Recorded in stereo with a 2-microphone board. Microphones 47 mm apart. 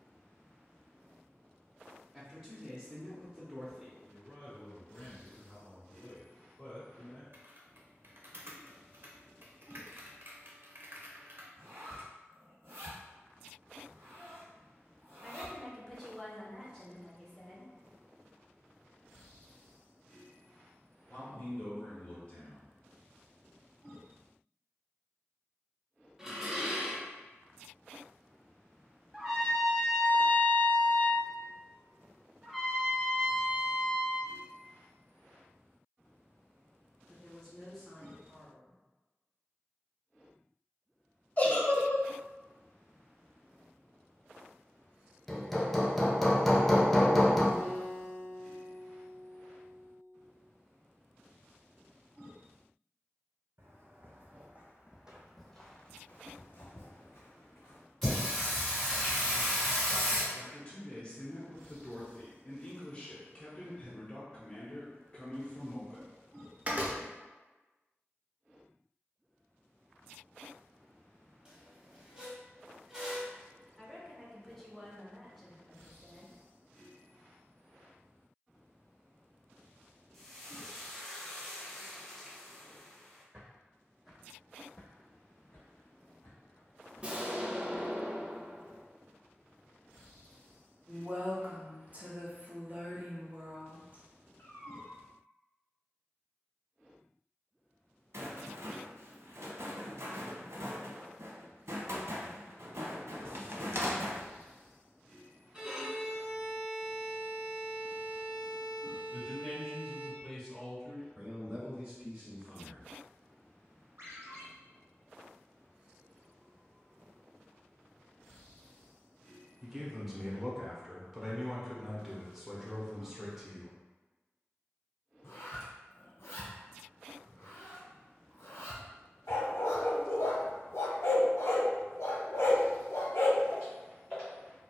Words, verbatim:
After two days, they met with the Dorothy. The arrival of Brandy was not long delayed, but they met. I reckon I can put you wise on that, gentleman, he said. Pop leaned over and looked down. No sign of horror. After two days, they met with the Dorothy, an English ship, Captain Pedrodoc, commander, coming from Open. Welcome to the flirting world. The dimensions of the place altered. We're gonna level this piece in fire. He gave them to me to look after, but I knew I could not do it, so I drove them straight to you.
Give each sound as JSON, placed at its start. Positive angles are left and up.
{"t": 2.1, "sound": "a man speaking", "side_deg": -10, "distance_m": 0.8}
{"t": 4.1, "sound": "a man speaking", "side_deg": 25, "distance_m": 1.7}
{"t": 7.3, "sound": "typing on a keyboard", "side_deg": -50, "distance_m": 0.6}
{"t": 11.6, "sound": "a zipper", "side_deg": -60, "distance_m": 1.7}
{"t": 15.2, "sound": "a woman speaking", "side_deg": 10, "distance_m": 0.8}
{"t": 21.1, "sound": "a man speaking", "side_deg": 30, "distance_m": 1.1}
{"t": 26.2, "sound": "dishes clattering", "side_deg": -10, "distance_m": 0.6}
{"t": 29.1, "sound": "a trumpet", "side_deg": -5, "distance_m": 0.9}
{"t": 32.4, "sound": "a trumpet", "side_deg": 0, "distance_m": 0.9}
{"t": 37.1, "sound": "a woman speaking", "side_deg": 5, "distance_m": 1.0}
{"t": 41.4, "sound": "a giggle", "side_deg": 35, "distance_m": 0.6}
{"t": 45.3, "sound": "hammering", "side_deg": 0, "distance_m": 0.5}
{"t": 47.6, "sound": "a guitar", "side_deg": -45, "distance_m": 0.8}
{"t": 53.6, "sound": "footsteps", "side_deg": -55, "distance_m": 1.1}
{"t": 58.0, "sound": "singing", "side_deg": 5, "distance_m": 1.7}
{"t": 60.3, "sound": "a man speaking", "side_deg": 20, "distance_m": 0.9}
{"t": 66.7, "sound": "a door slam", "side_deg": -35, "distance_m": 0.5}
{"t": 71.5, "sound": "a squeak", "side_deg": -15, "distance_m": 1.2}
{"t": 73.8, "sound": "a woman speaking", "side_deg": 5, "distance_m": 0.8}
{"t": 80.1, "sound": "frying", "side_deg": 5, "distance_m": 1.1}
{"t": 83.3, "sound": "footsteps", "side_deg": -30, "distance_m": 1.2}
{"t": 87.0, "sound": "an explosion", "side_deg": -25, "distance_m": 0.6}
{"t": 90.9, "sound": "a woman speaking", "side_deg": -35, "distance_m": 1.0}
{"t": 94.4, "sound": "a cat meowing", "side_deg": 55, "distance_m": 0.6}
{"t": 98.1, "sound": "a rattle", "side_deg": -80, "distance_m": 0.6}
{"t": 103.2, "sound": "a crack", "side_deg": -65, "distance_m": 0.6}
{"t": 105.5, "sound": "a violin", "side_deg": -20, "distance_m": 1.4}
{"t": 109.1, "sound": "a man speaking", "side_deg": 10, "distance_m": 1.3}
{"t": 111.2, "sound": "a man speaking", "side_deg": -20, "distance_m": 1.6}
{"t": 114.0, "sound": "a ringtone", "side_deg": -75, "distance_m": 1.4}
{"t": 119.6, "sound": "a man speaking", "side_deg": -5, "distance_m": 0.8}
{"t": 125.2, "sound": "a zipper", "side_deg": 65, "distance_m": 1.6}
{"t": 129.3, "sound": "a dog barking", "side_deg": 80, "distance_m": 0.6}
{"t": 133.5, "sound": "footsteps", "side_deg": 20, "distance_m": 1.6}